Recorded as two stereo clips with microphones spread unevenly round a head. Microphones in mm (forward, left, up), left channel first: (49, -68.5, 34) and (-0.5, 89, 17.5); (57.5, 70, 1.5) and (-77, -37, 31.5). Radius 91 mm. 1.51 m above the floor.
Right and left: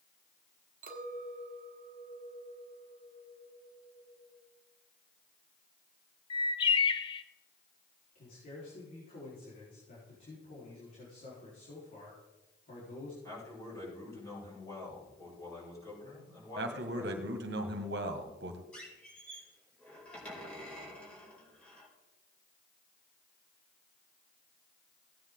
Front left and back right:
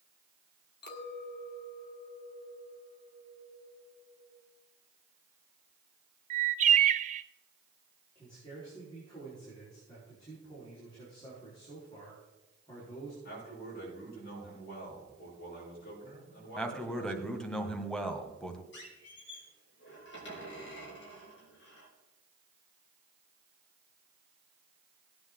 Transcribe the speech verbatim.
Can scarcely be coincidence that the two ponies which have suffered so far are those. Afterward I grew to know him well, both while I was governor and while Afterward I grew to know him well, both.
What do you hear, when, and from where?
0.8 s a clink: 65° left, 1.9 m
6.3 s a bird: 130° right, 0.5 m
8.2 s a man speaking: 30° right, 4.5 m
13.2 s a man speaking: 5° right, 7.5 m
16.6 s a man speaking: 125° left, 1.7 m
18.7 s a squeak: 10° left, 5 m